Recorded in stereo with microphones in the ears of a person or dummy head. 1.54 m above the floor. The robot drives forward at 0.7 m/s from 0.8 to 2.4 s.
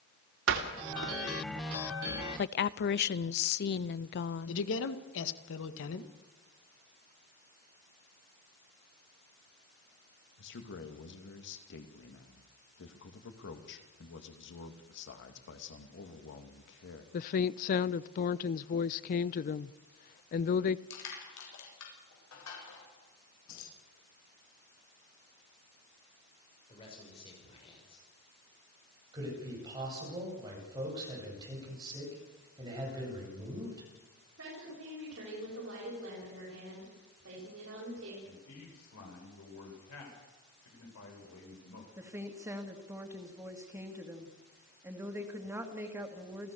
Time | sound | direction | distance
0.5 | a door slam | 70° right (ahead or behind) | 2.5 m
2.4 | a woman speaking | 50° left (ahead or behind) | 0.7 m
4.5 | a man speaking | 65° left (ahead or behind) | 1.8 m
10.4 | a man speaking | 55° left (ahead or behind) | 2.5 m
17.1 | a woman speaking | 45° left (ahead or behind) | 0.7 m
20.9 | crushing | 80° left | 8 m
23.5 | keys jangling | 80° left | 8.5 m
26.7 | a man speaking | 25° left (ahead or behind) | 7.5 m
29.1 | a man speaking | 25° right (ahead or behind) | 9 m
34.4 | a woman speaking | 75° right (ahead or behind) | 8.5 m
38.2 | a man speaking | 85° left | 8 m
42.0 | a woman speaking | 15° right (ahead or behind) | 2.5 m